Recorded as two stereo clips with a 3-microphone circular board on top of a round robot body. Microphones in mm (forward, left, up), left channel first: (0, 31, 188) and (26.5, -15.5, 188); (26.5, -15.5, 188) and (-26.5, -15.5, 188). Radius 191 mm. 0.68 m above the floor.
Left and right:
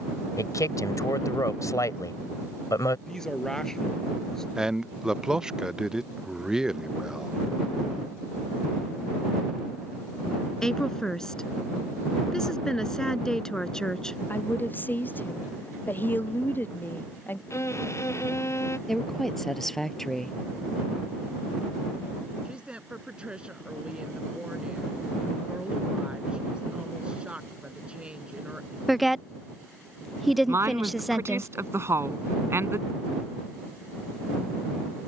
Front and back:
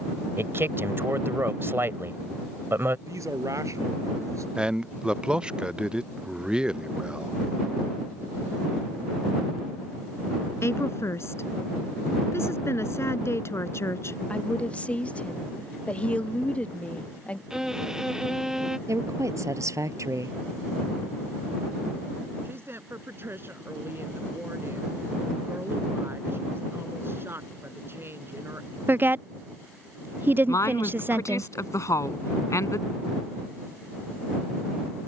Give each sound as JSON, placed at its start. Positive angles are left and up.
{"t": 0.4, "sound": "a man speaking", "azimuth_deg": 135}
{"t": 3.1, "sound": "a man speaking", "azimuth_deg": -160}
{"t": 4.5, "sound": "a man speaking", "azimuth_deg": -125}
{"t": 10.6, "sound": "a woman speaking", "azimuth_deg": 40}
{"t": 14.3, "sound": "a woman speaking", "azimuth_deg": 65}
{"t": 17.5, "sound": "a violin", "azimuth_deg": 105}
{"t": 18.9, "sound": "a woman speaking", "azimuth_deg": -155}
{"t": 22.4, "sound": "a woman speaking", "azimuth_deg": -135}
{"t": 28.9, "sound": "a woman speaking", "azimuth_deg": -150}
{"t": 30.5, "sound": "a woman speaking", "azimuth_deg": -25}